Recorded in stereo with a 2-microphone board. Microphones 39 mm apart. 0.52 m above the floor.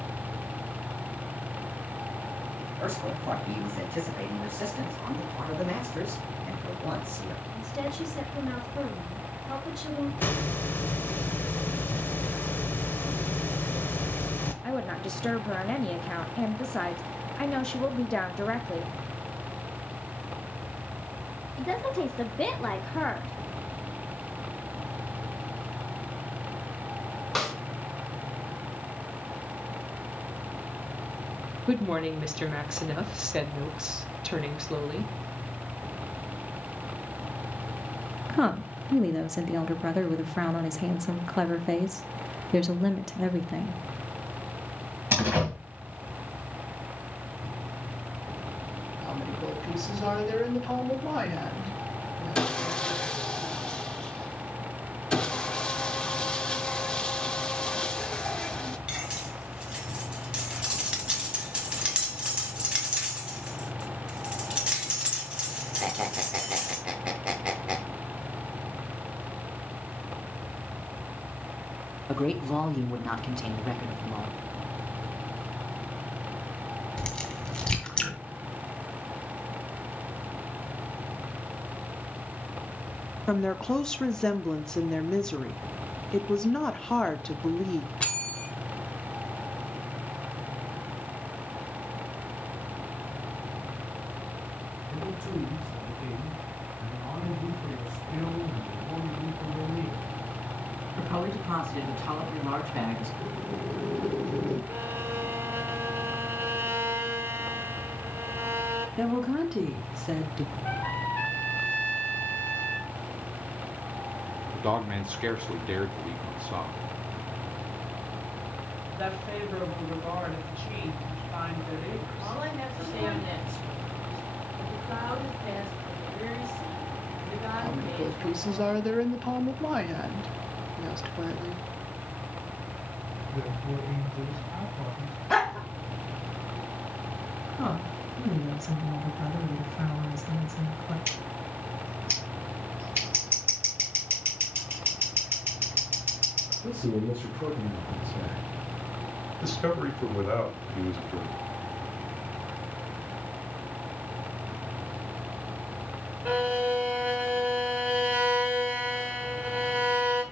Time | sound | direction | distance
2.8 | a man speaking | 70° right (ahead or behind) | 3 m
7.5 | a woman speaking | 15° right (ahead or behind) | 4 m
10.2 | a hiss | 60° left (ahead or behind) | 0.8 m
14.6 | a woman speaking | 20° left (ahead or behind) | 0.6 m
21.6 | a woman speaking | 25° left (ahead or behind) | 0.8 m
27.4 | a snare drum | centre (ahead or behind) | 2.5 m
31.7 | a woman speaking | 20° right (ahead or behind) | 0.9 m
38.3 | a woman speaking | 10° right (ahead or behind) | 0.6 m
45.1 | a door slam | 75° right (ahead or behind) | 2.5 m
49.0 | a woman speaking | 5° right (ahead or behind) | 3.5 m
52.4 | sawing | 20° left (ahead or behind) | 0.7 m
58.9 | cutlery clinking | 25° right (ahead or behind) | 1.9 m
65.8 | a squeak | 30° right (ahead or behind) | 1.0 m
72.1 | a man speaking | 15° left (ahead or behind) | 1.1 m
77.0 | a crack | 20° left (ahead or behind) | 1.9 m
83.3 | a woman speaking | 15° left (ahead or behind) | 0.6 m
88.0 | a bell | 25° left (ahead or behind) | 1.8 m
94.9 | a man speaking | 30° right (ahead or behind) | 5 m
101.0 | a woman speaking | 70° right (ahead or behind) | 6 m
103.2 | boiling | 30° left (ahead or behind) | 1.4 m
104.7 | a violin | 70° right (ahead or behind) | 0.7 m
109.0 | a woman speaking | 20° right (ahead or behind) | 1.1 m
110.6 | a trumpet | 55° left (ahead or behind) | 3 m
114.5 | a man speaking | 35° right (ahead or behind) | 1.0 m
118.9 | a woman speaking | 50° right (ahead or behind) | 4 m
122.2 | a woman speaking | 65° right (ahead or behind) | 6 m
127.6 | a woman speaking | 20° right (ahead or behind) | 0.7 m
133.3 | a man speaking | 60° right (ahead or behind) | 4.5 m
135.3 | a dog barking | 5° left (ahead or behind) | 1.2 m
137.5 | a woman speaking | 5° left (ahead or behind) | 2.5 m
141.1 | scissors | 70° right (ahead or behind) | 6 m
146.6 | a man speaking | 55° right (ahead or behind) | 1.9 m
149.4 | a man speaking | 10° left (ahead or behind) | 2.5 m
156.2 | a violin | 50° right (ahead or behind) | 2.0 m